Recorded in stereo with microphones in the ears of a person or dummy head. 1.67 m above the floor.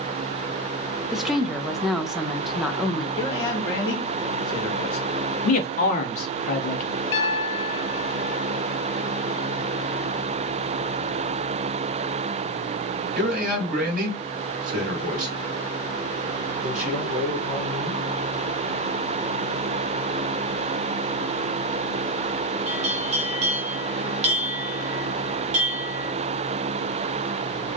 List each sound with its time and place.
1.1 s a woman speaking: centre (ahead or behind), 0.6 m
3.2 s a man speaking: 20° left (ahead or behind), 1.8 m
5.4 s a man speaking: 45° left (ahead or behind), 0.8 m
7.1 s a piano: 75° left (ahead or behind), 0.9 m
13.2 s a man speaking: 50° right (ahead or behind), 1.7 m
16.6 s a man speaking: 70° right (ahead or behind), 1.3 m
22.7 s a bell: 35° right (ahead or behind), 0.9 m